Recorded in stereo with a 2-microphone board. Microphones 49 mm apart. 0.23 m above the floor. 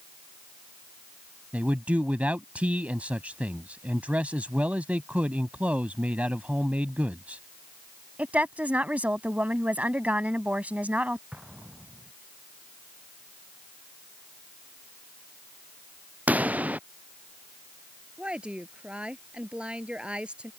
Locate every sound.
1.5 s a man speaking: 30° right (ahead or behind)
8.2 s a woman speaking: 35° right (ahead or behind)
11.3 s an explosion: 25° right (ahead or behind)
16.3 s a pop: 35° right (ahead or behind)
18.2 s a woman speaking: 25° right (ahead or behind)